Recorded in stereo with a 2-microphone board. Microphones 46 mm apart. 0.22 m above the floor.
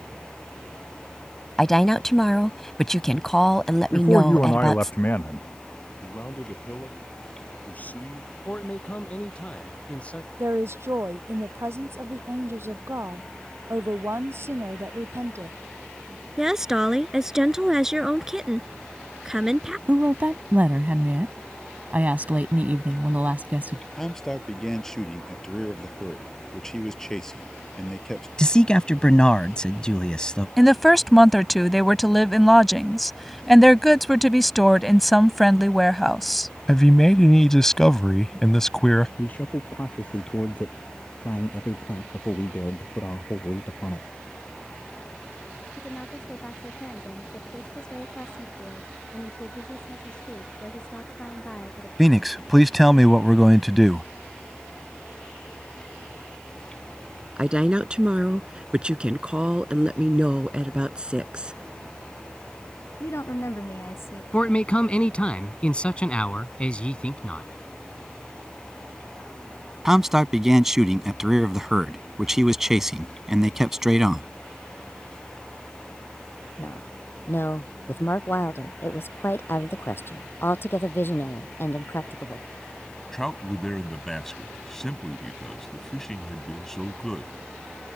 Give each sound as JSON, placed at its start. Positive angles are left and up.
{"t": 1.6, "sound": "a woman speaking", "side_deg": 10}
{"t": 3.9, "sound": "a man speaking", "side_deg": 35}
{"t": 6.0, "sound": "a man speaking", "side_deg": 35}
{"t": 8.4, "sound": "a man speaking", "side_deg": 25}
{"t": 10.4, "sound": "a woman speaking", "side_deg": -60}
{"t": 16.4, "sound": "a woman speaking", "side_deg": -10}
{"t": 19.9, "sound": "a woman speaking", "side_deg": -35}
{"t": 23.9, "sound": "a man speaking", "side_deg": 10}
{"t": 28.4, "sound": "a man speaking", "side_deg": 20}
{"t": 30.6, "sound": "a woman speaking", "side_deg": 0}
{"t": 36.7, "sound": "a man speaking", "side_deg": 10}
{"t": 39.2, "sound": "a man speaking", "side_deg": 35}
{"t": 45.8, "sound": "a woman speaking", "side_deg": 20}
{"t": 52.0, "sound": "a man speaking", "side_deg": 0}
{"t": 57.4, "sound": "a woman speaking", "side_deg": -20}
{"t": 63.0, "sound": "a woman speaking", "side_deg": 60}
{"t": 64.3, "sound": "a man speaking", "side_deg": 25}
{"t": 69.8, "sound": "a man speaking", "side_deg": -10}
{"t": 76.6, "sound": "a woman speaking", "side_deg": 50}
{"t": 83.1, "sound": "a man speaking", "side_deg": 10}